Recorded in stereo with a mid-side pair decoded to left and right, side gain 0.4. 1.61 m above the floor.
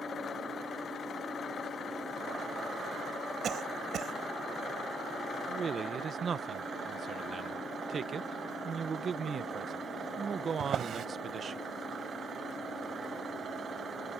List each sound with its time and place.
3.4 s a cough: 65° right
5.5 s a man speaking: 50° right
10.6 s a drawer: 65° right